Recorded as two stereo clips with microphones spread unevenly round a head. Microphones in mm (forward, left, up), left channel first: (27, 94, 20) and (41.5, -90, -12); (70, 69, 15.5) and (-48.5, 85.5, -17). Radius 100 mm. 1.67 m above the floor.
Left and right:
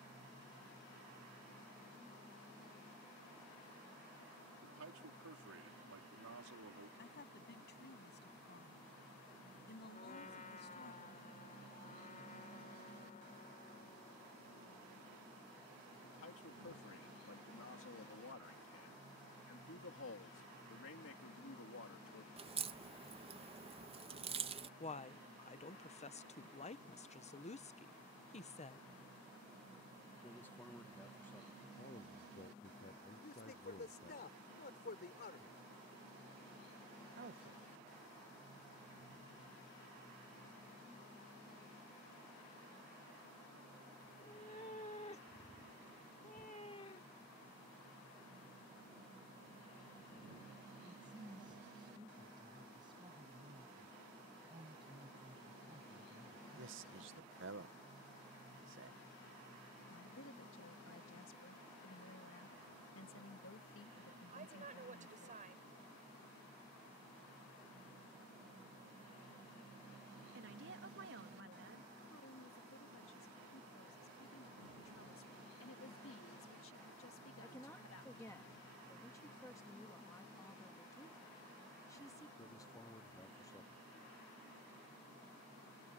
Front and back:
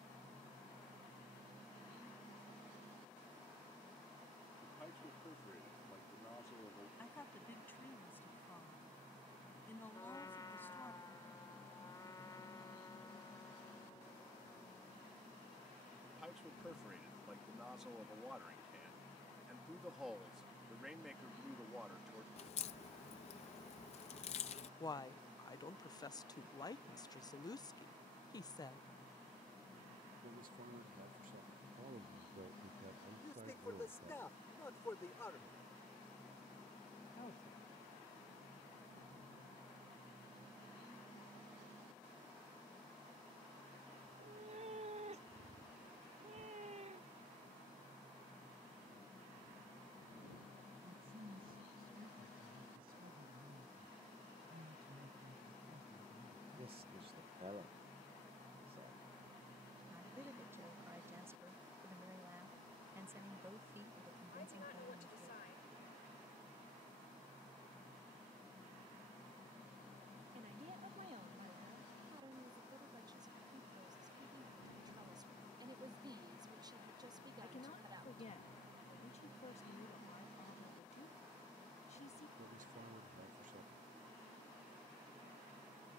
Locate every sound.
4.6 s a man speaking: 85° right
7.0 s a woman speaking: 65° left
9.9 s a trumpet: 50° left
16.0 s a man speaking: 85° left
22.4 s a crack: 25° right
24.8 s a woman speaking: 45° left
30.2 s a man speaking: 175° left
31.8 s a man speaking: 150° left
33.2 s a man speaking: 60° left
37.2 s a man speaking: 50° right
44.0 s a cat meowing: 145° left
50.8 s a woman speaking: 155° right
56.6 s a man speaking: 120° right
59.9 s a woman speaking: 100° left
64.3 s a woman speaking: 35° right
70.3 s a woman speaking: 125° right
72.1 s a woman speaking: 115° left
77.4 s a woman speaking: 20° left
82.4 s a man speaking: 170° left